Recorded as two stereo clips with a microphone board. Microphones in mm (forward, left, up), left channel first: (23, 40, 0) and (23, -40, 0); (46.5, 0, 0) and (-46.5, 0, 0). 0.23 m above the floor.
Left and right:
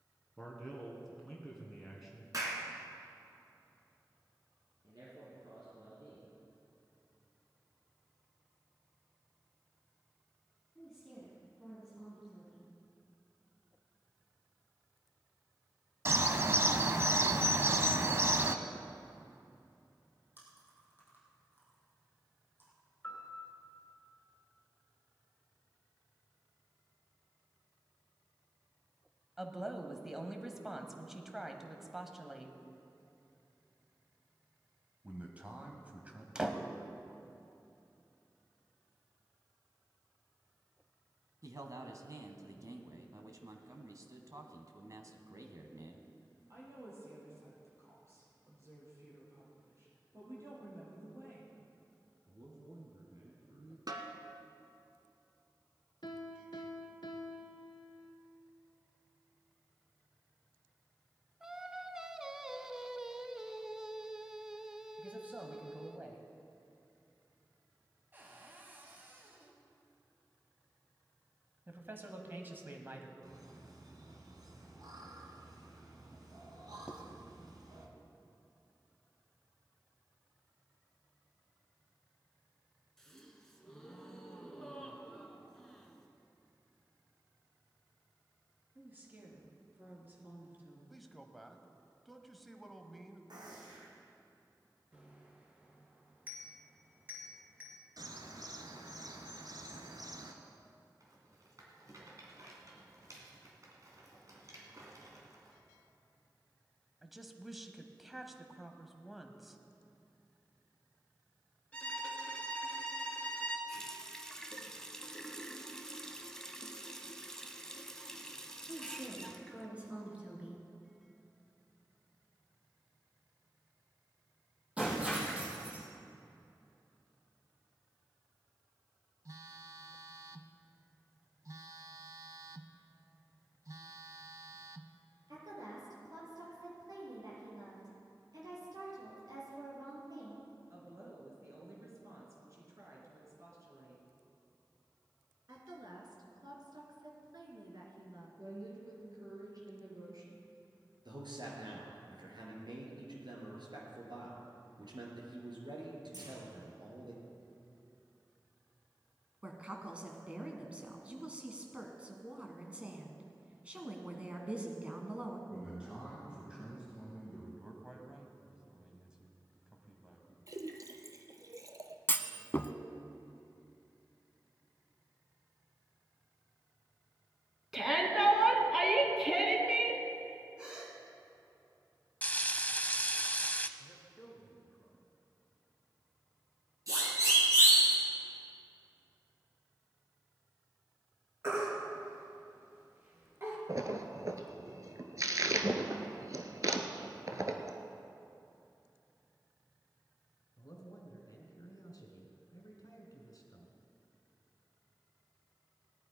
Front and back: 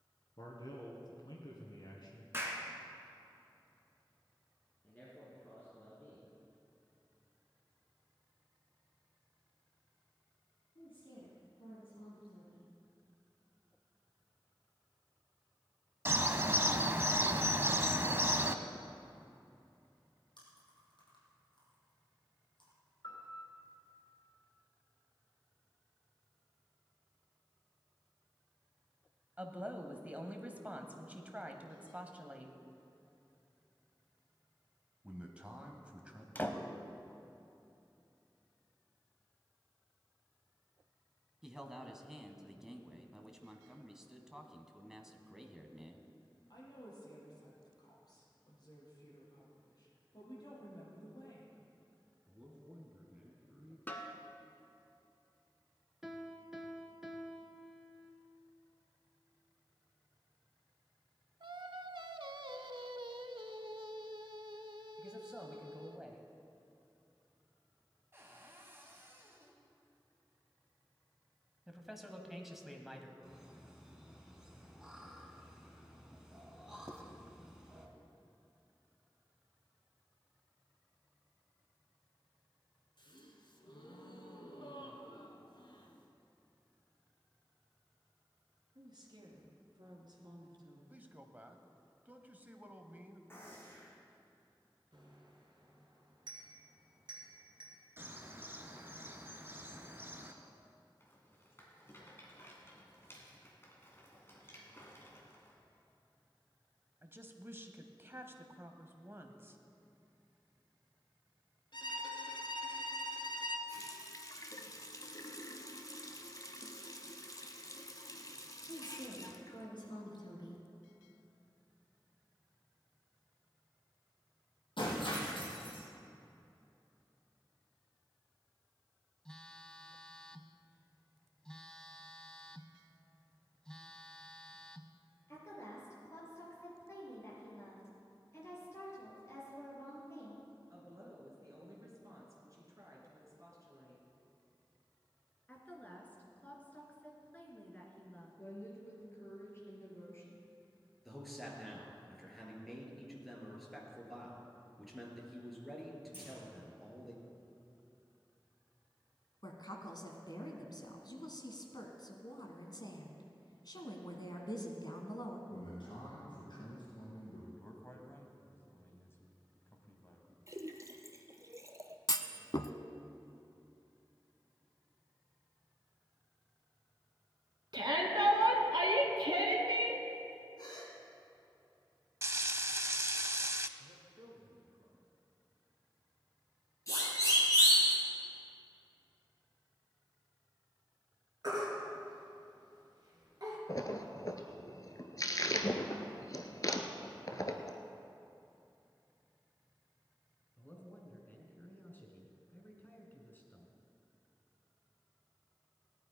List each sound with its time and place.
0.4 s a man speaking: straight ahead, 2 m
2.3 s a clap: 125° right, 2 m
4.8 s a man speaking: 70° right, 3 m
10.8 s a woman speaking: 5° left, 5 m
16.1 s a bird: 130° right, 0.7 m
20.4 s chewing: 25° right, 4 m
23.0 s a piano: 15° left, 3.5 m
29.4 s a woman speaking: 165° right, 1.1 m
35.0 s a man speaking: 125° right, 1.2 m
36.4 s a door slam: 25° right, 1.1 m
41.4 s a man speaking: 100° right, 1.4 m
46.5 s a woman speaking: 40° right, 5.5 m
52.3 s a man speaking: 105° right, 1.7 m
53.9 s a snare drum: 70° right, 1.3 m
56.0 s a piano: 95° left, 1.3 m
61.4 s singing: 170° right, 0.5 m
65.0 s a man speaking: 115° right, 1.0 m
68.1 s a cupboard door: 135° right, 1.9 m
71.7 s a man speaking: 95° right, 1.3 m
73.2 s laughter: 100° right, 2.5 m
76.9 s writing: 160° right, 1.1 m
83.0 s a gasp: 5° left, 1.6 m
88.8 s a woman speaking: 150° right, 3 m
90.9 s a man speaking: straight behind, 1.0 m
93.3 s a gunshot: 65° right, 3 m
94.9 s a bicycle bell: 155° right, 2.5 m
98.0 s a bird: 120° right, 1.3 m
101.0 s a rattle: 55° right, 3 m
107.0 s a woman speaking: 175° right, 1.0 m
111.7 s a violin: 15° left, 2.5 m
113.7 s a running tap: 10° left, 1.0 m
118.7 s a woman speaking: 15° right, 3.5 m
124.8 s breaking glass: 15° right, 4.5 m
129.2 s a phone buzzing: 80° right, 0.7 m
135.3 s a woman speaking: 60° right, 5 m
140.7 s a woman speaking: 135° right, 3.5 m
145.5 s a woman speaking: 70° right, 3 m
148.4 s a woman speaking: 60° right, 4 m
151.1 s a man speaking: 90° right, 3.5 m
156.1 s a clunk: 115° right, 5.5 m
159.4 s a woman speaking: 20° right, 1.7 m
165.5 s a man speaking: 15° right, 4 m
167.6 s a man speaking: 25° right, 1.7 m
170.5 s a splash: 130° right, 1.0 m
172.1 s a clunk: 30° left, 0.6 m
177.7 s a shout: 175° right, 1.8 m
180.6 s a gasp: 15° right, 3 m
182.2 s frying: 145° left, 0.5 m
183.8 s a man speaking: 170° left, 2.5 m
186.9 s a siren: 50° right, 5.5 m; by 187.9 s 35° right, 4 m
191.4 s a baby crying: 140° right, 3.5 m
193.7 s a splash: 45° right, 1.0 m
200.6 s a man speaking: 65° left, 2 m